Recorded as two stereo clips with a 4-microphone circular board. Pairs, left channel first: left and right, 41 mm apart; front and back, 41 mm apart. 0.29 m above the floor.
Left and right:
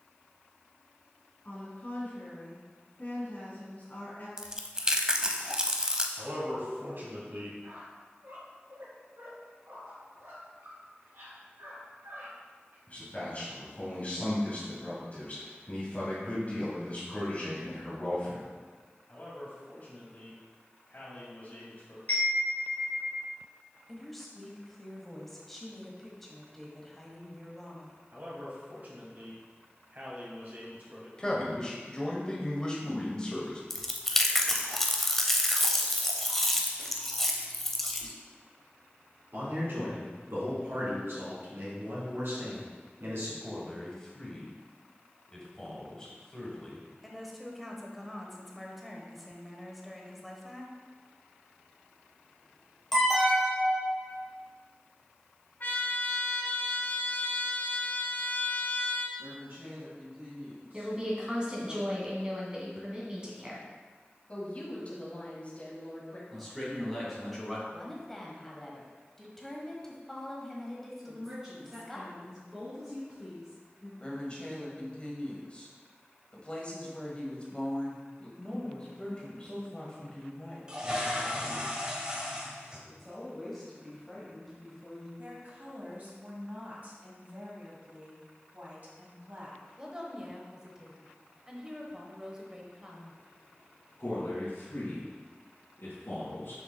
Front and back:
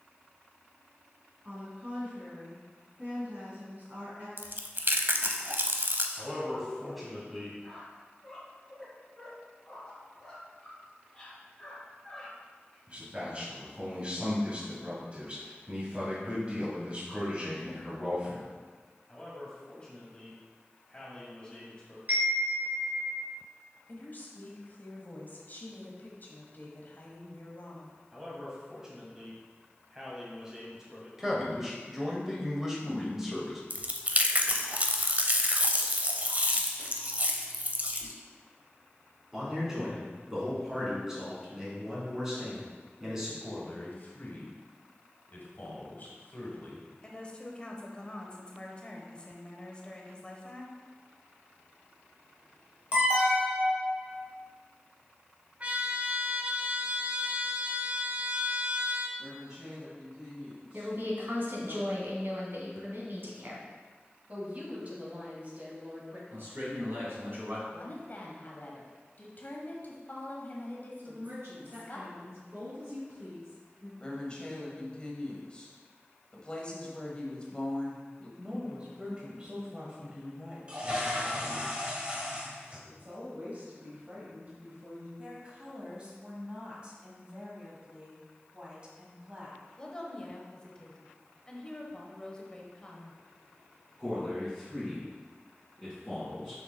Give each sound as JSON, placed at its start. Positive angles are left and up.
{"t": 1.4, "sound": "a woman speaking", "azimuth_deg": 135, "distance_m": 2.0}
{"t": 4.4, "sound": "chewing", "azimuth_deg": -160, "distance_m": 0.6}
{"t": 6.2, "sound": "a man speaking", "azimuth_deg": -95, "distance_m": 2.0}
{"t": 7.6, "sound": "a squeak", "azimuth_deg": -80, "distance_m": 2.0}
{"t": 12.9, "sound": "a man speaking", "azimuth_deg": 130, "distance_m": 2.0}
{"t": 19.1, "sound": "a man speaking", "azimuth_deg": 60, "distance_m": 1.8}
{"t": 22.1, "sound": "a chime", "azimuth_deg": 135, "distance_m": 2.5}
{"t": 23.9, "sound": "a woman speaking", "azimuth_deg": 5, "distance_m": 1.3}
{"t": 28.1, "sound": "a man speaking", "azimuth_deg": -105, "distance_m": 2.0}
{"t": 31.2, "sound": "a man speaking", "azimuth_deg": 110, "distance_m": 1.1}
{"t": 33.7, "sound": "chewing", "azimuth_deg": 165, "distance_m": 0.7}
{"t": 39.3, "sound": "a man speaking", "azimuth_deg": -100, "distance_m": 3.0}
{"t": 43.4, "sound": "a man speaking", "azimuth_deg": 20, "distance_m": 1.7}
{"t": 47.0, "sound": "a woman speaking", "azimuth_deg": 0, "distance_m": 0.9}
{"t": 52.9, "sound": "an alarm", "azimuth_deg": 165, "distance_m": 2.0}
{"t": 55.6, "sound": "a trumpet", "azimuth_deg": 125, "distance_m": 0.6}
{"t": 59.2, "sound": "a woman speaking", "azimuth_deg": -115, "distance_m": 3.0}
{"t": 60.7, "sound": "a woman speaking", "azimuth_deg": -155, "distance_m": 2.0}
{"t": 64.3, "sound": "a woman speaking", "azimuth_deg": 135, "distance_m": 1.6}
{"t": 66.3, "sound": "a man speaking", "azimuth_deg": 180, "distance_m": 2.5}
{"t": 67.7, "sound": "a woman speaking", "azimuth_deg": 10, "distance_m": 1.4}
{"t": 71.0, "sound": "a woman speaking", "azimuth_deg": -170, "distance_m": 3.0}
{"t": 74.0, "sound": "a woman speaking", "azimuth_deg": 50, "distance_m": 1.4}
{"t": 78.4, "sound": "a woman speaking", "azimuth_deg": 130, "distance_m": 1.4}
{"t": 80.7, "sound": "a toilet flushing", "azimuth_deg": -140, "distance_m": 1.2}
{"t": 82.9, "sound": "a woman speaking", "azimuth_deg": 170, "distance_m": 1.4}
{"t": 85.2, "sound": "a woman speaking", "azimuth_deg": -125, "distance_m": 1.8}
{"t": 89.8, "sound": "a woman speaking", "azimuth_deg": -35, "distance_m": 1.0}
{"t": 94.0, "sound": "a man speaking", "azimuth_deg": 105, "distance_m": 2.5}